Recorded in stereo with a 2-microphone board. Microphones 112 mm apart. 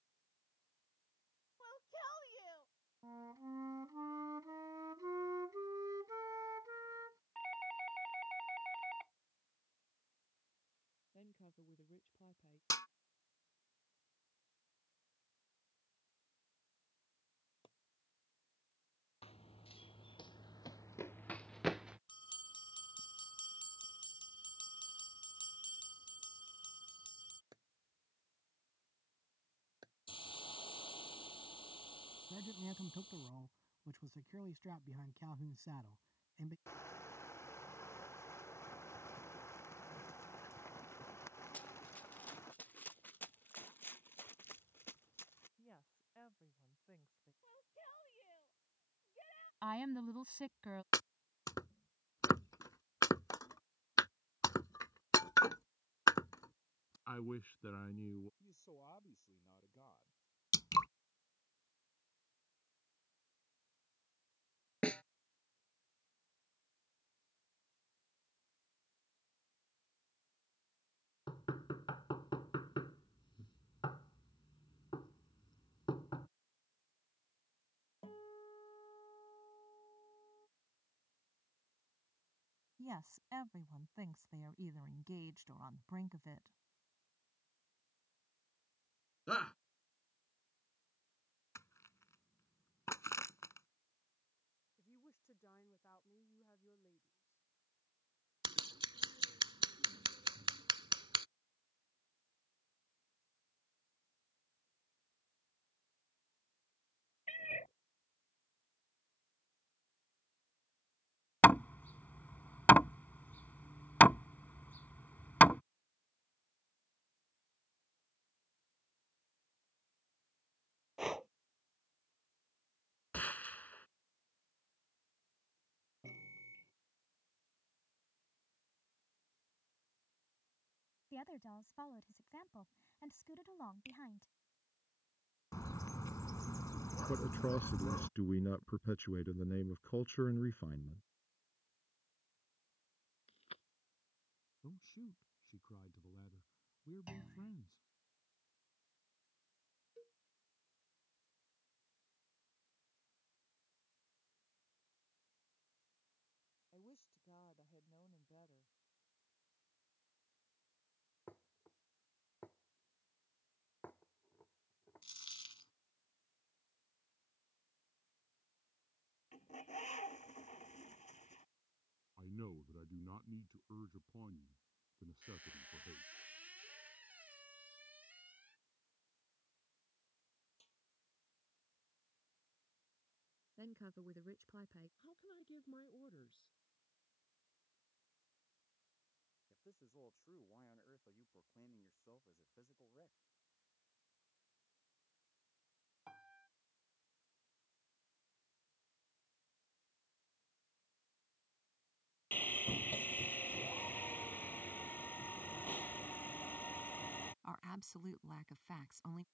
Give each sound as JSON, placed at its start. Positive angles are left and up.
{"t": 1.6, "sound": "a shout", "side_deg": 35}
{"t": 3.0, "sound": "a flute", "side_deg": -30}
{"t": 7.3, "sound": "a doorbell", "side_deg": 5}
{"t": 11.1, "sound": "a woman speaking", "side_deg": 75}
{"t": 12.7, "sound": "a snare drum", "side_deg": 30}
{"t": 17.6, "sound": "chopping", "side_deg": 45}
{"t": 19.2, "sound": "running footsteps", "side_deg": 60}
{"t": 22.1, "sound": "a bell", "side_deg": 40}
{"t": 27.5, "sound": "chopping", "side_deg": -35}
{"t": 30.1, "sound": "a hiss", "side_deg": 45}
{"t": 32.3, "sound": "a man speaking", "side_deg": -25}
{"t": 36.7, "sound": "crushing", "side_deg": 20}
{"t": 41.5, "sound": "running footsteps", "side_deg": 10}
{"t": 45.6, "sound": "a woman speaking", "side_deg": 10}
{"t": 47.4, "sound": "a shout", "side_deg": 80}
{"t": 49.6, "sound": "a woman speaking", "side_deg": -10}
{"t": 50.9, "sound": "chopping", "side_deg": 30}
{"t": 57.1, "sound": "a man speaking", "side_deg": 15}
{"t": 58.4, "sound": "a man speaking", "side_deg": 25}
{"t": 60.5, "sound": "dripping", "side_deg": 30}
{"t": 64.8, "sound": "a snare drum", "side_deg": 10}
{"t": 71.3, "sound": "knocking", "side_deg": 40}
{"t": 78.0, "sound": "a guitar", "side_deg": 50}
{"t": 82.8, "sound": "a woman speaking", "side_deg": -25}
{"t": 89.3, "sound": "a shout", "side_deg": 5}
{"t": 91.5, "sound": "crushing", "side_deg": 25}
{"t": 94.8, "sound": "a woman speaking", "side_deg": 20}
{"t": 98.4, "sound": "scissors", "side_deg": -45}
{"t": 107.3, "sound": "a cat meowing", "side_deg": 80}
{"t": 111.4, "sound": "hammering", "side_deg": 15}
{"t": 121.0, "sound": "breathing", "side_deg": -5}
{"t": 123.1, "sound": "a gunshot", "side_deg": 15}
{"t": 126.0, "sound": "a microwave", "side_deg": -30}
{"t": 131.1, "sound": "a woman speaking", "side_deg": 20}
{"t": 133.8, "sound": "a finger snap", "side_deg": 75}
{"t": 135.5, "sound": "a bird", "side_deg": 30}
{"t": 137.1, "sound": "a man speaking", "side_deg": 20}
{"t": 143.3, "sound": "keys jangling", "side_deg": 60}
{"t": 144.6, "sound": "a man speaking", "side_deg": 35}
{"t": 147.1, "sound": "a clunk", "side_deg": -10}
{"t": 150.0, "sound": "a cowbell", "side_deg": -10}
{"t": 156.7, "sound": "a woman speaking", "side_deg": 55}
{"t": 161.3, "sound": "dishes clattering", "side_deg": 15}
{"t": 165.0, "sound": "a dropped coin", "side_deg": 45}
{"t": 169.3, "sound": "a bird", "side_deg": 80}
{"t": 172.2, "sound": "a man speaking", "side_deg": -40}
{"t": 175.2, "sound": "a squeak", "side_deg": -10}
{"t": 180.6, "sound": "a snare drum", "side_deg": 65}
{"t": 183.6, "sound": "a woman speaking", "side_deg": -25}
{"t": 185.0, "sound": "a woman speaking", "side_deg": 45}
{"t": 189.5, "sound": "a man speaking", "side_deg": 25}
{"t": 196.1, "sound": "a piano", "side_deg": -10}
{"t": 202.3, "sound": "sawing", "side_deg": 15}
{"t": 207.4, "sound": "a woman speaking", "side_deg": 0}